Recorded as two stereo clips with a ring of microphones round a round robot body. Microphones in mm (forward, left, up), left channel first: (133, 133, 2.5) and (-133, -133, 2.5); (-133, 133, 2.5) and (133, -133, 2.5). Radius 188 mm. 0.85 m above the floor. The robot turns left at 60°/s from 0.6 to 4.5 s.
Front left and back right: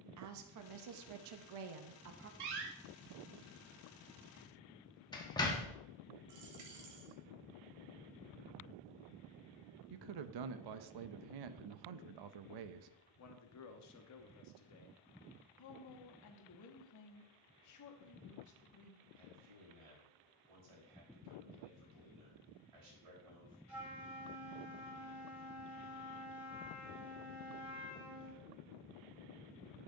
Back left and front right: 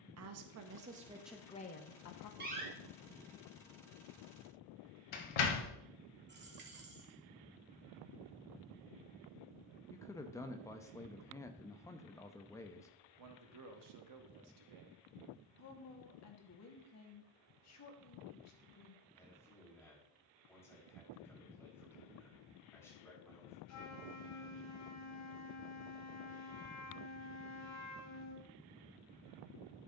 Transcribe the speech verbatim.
Ask for Missus Richard Graham, a coffee. You could have done it by sleight of hand in a hundred other ways. One of the girls shall go with us today. Homo and Gwynplaine shortly reached the green. And feeling that, once I had become a play for Galena, I should write my own version.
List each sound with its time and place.
0.2 s a woman speaking: 95° right, 0.7 m; by 2.3 s 165° left, 0.7 m
2.4 s a door slam: 110° right, 1.3 m; by 5.8 s 125° left, 1.3 m
6.3 s a dropped coin: 110° right, 1.6 m
9.9 s a man speaking: 145° right, 0.6 m
13.2 s a man speaking: 5° right, 1.2 m
15.6 s a woman speaking: 85° left, 1.6 m
19.1 s a man speaking: 140° right, 4.5 m
23.7 s a flute: 175° right, 4.5 m